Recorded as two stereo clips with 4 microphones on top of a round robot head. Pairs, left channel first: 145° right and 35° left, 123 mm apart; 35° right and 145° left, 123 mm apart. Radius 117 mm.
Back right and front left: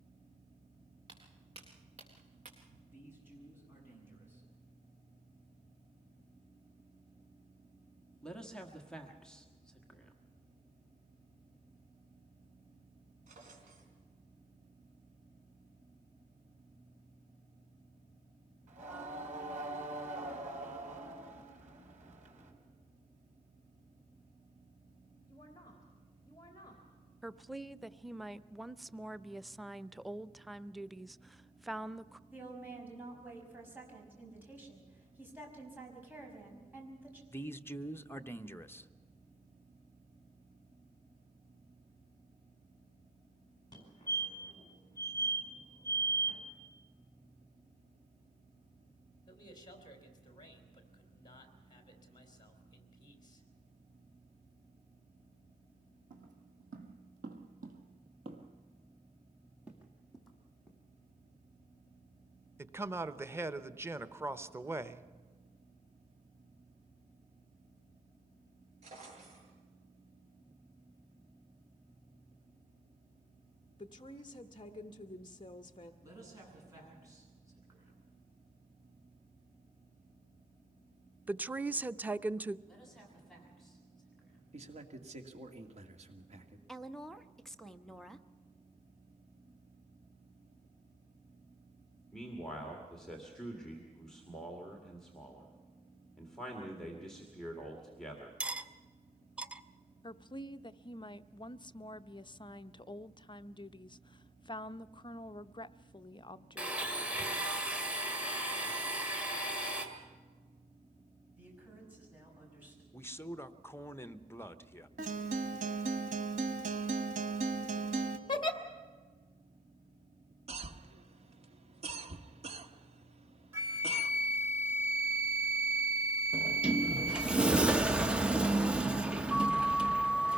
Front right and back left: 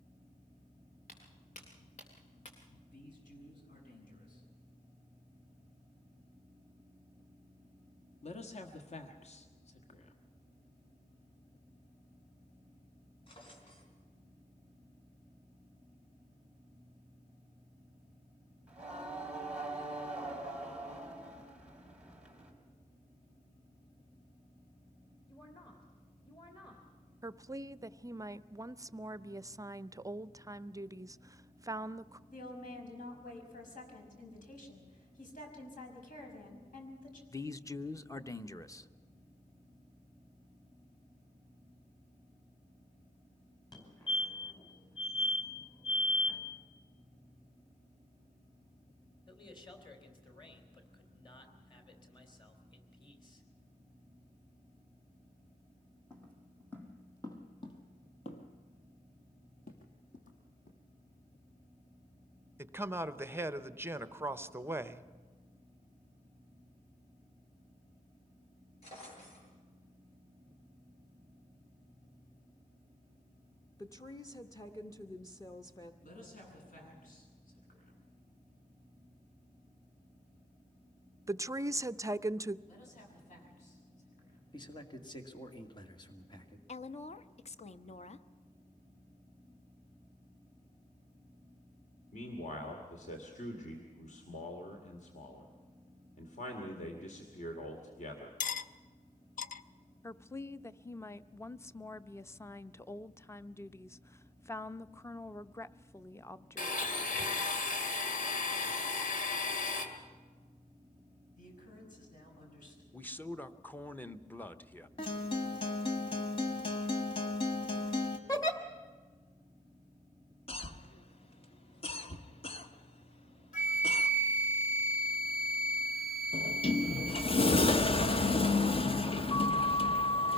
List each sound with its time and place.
1.1 s footsteps: 20° right, 4 m; by 2.8 s 15° left, 3.5 m
2.9 s a man speaking: 35° right, 6.5 m
8.2 s a man speaking: 60° right, 1.4 m
13.3 s a drawer: 10° left, 4.5 m
18.7 s singing: 65° left, 4.5 m
25.3 s a woman speaking: 85° right, 2.5 m
27.2 s a woman speaking: 125° left, 0.7 m
32.3 s a woman speaking: 40° right, 5.5 m
37.3 s a man speaking: 85° right, 1.0 m
43.7 s a fire alarm: 90° right, 5 m
49.3 s a man speaking: 90° right, 3.5 m
56.1 s footsteps: 50° left, 3 m; by 60.8 s 60° right, 2.5 m
62.6 s a man speaking: 90° left, 1.0 m
68.8 s a drawer: straight ahead, 8.5 m
73.8 s a woman speaking: 95° right, 0.9 m
76.0 s a man speaking: 30° right, 9 m
81.3 s a woman speaking: 100° left, 0.6 m
82.7 s a man speaking: 55° right, 7.5 m
84.5 s a man speaking: 15° left, 2.5 m
86.7 s a woman speaking: 55° right, 1.0 m
92.1 s a man speaking: 55° right, 2 m
98.4 s cutlery clinking: 45° right, 0.6 m
100.0 s a woman speaking: 100° right, 0.6 m
106.6 s a blender: 45° right, 2 m
111.4 s a man speaking: 40° right, 7 m
112.9 s a man speaking: 95° right, 1.0 m
115.0 s a guitar: 15° left, 1.0 m
118.3 s a giggle: 90° right, 1.7 m
120.5 s a cough: 5° left, 1.6 m
123.5 s a flute: 35° right, 3.5 m
126.3 s a sliding door: 45° right, 1.2 m